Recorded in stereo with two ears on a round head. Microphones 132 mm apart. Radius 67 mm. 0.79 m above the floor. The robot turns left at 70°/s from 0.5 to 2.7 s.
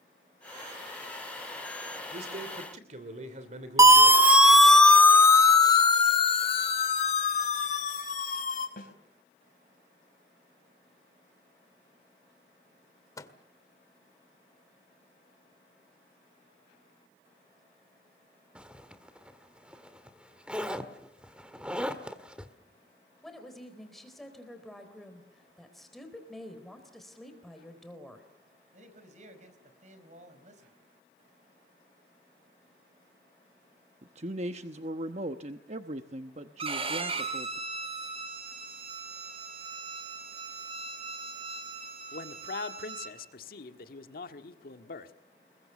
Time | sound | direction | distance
2.1 | a man speaking | 85° right | 2.5 m
3.8 | a siren | 20° right (ahead or behind) | 2 m
8.8 | a snare drum | 65° left (ahead or behind) | 4.5 m
13.2 | a microwave | 25° left (ahead or behind) | 1.7 m
18.6 | a zipper | 5° right (ahead or behind) | 1.5 m
23.2 | a woman speaking | centre (ahead or behind) | 4 m
28.7 | a man speaking | 55° right (ahead or behind) | 4.5 m
34.0 | a man speaking | 50° right (ahead or behind) | 1.0 m
36.6 | a violin | 40° right (ahead or behind) | 3 m
42.1 | a man speaking | 70° left (ahead or behind) | 1.7 m